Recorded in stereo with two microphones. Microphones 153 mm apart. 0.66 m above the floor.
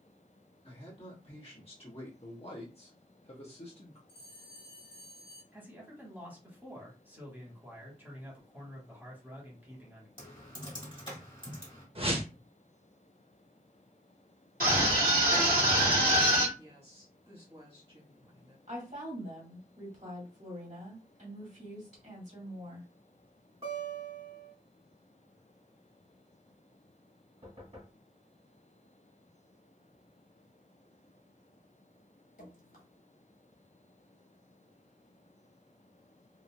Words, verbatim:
I had not patience to wait. The whites have assisted... Has he ever been lost before? Sylvia inquired, turning up a corner of the hearth rug and peeping under. Yes, this was genuine. I found them, replied Florina, and refused to answer more.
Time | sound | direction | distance
0.7 | a man speaking | 40° left (ahead or behind) | 1.4 m
2.2 | a man speaking | 40° left (ahead or behind) | 0.7 m
4.1 | a bell | 35° left (ahead or behind) | 1.8 m
5.5 | a man speaking | 10° right (ahead or behind) | 1.2 m
10.2 | typing on a keyboard | 30° left (ahead or behind) | 1.8 m
11.9 | a whoosh | 40° right (ahead or behind) | 0.6 m
14.6 | a scream | 60° right (ahead or behind) | 1.1 m
16.6 | a woman speaking | 40° right (ahead or behind) | 1.6 m
18.7 | a woman speaking | 50° right (ahead or behind) | 1.6 m
23.6 | a guitar | 35° right (ahead or behind) | 1.6 m
27.4 | knocking | 45° right (ahead or behind) | 1.7 m
32.4 | dripping | 80° left | 1.4 m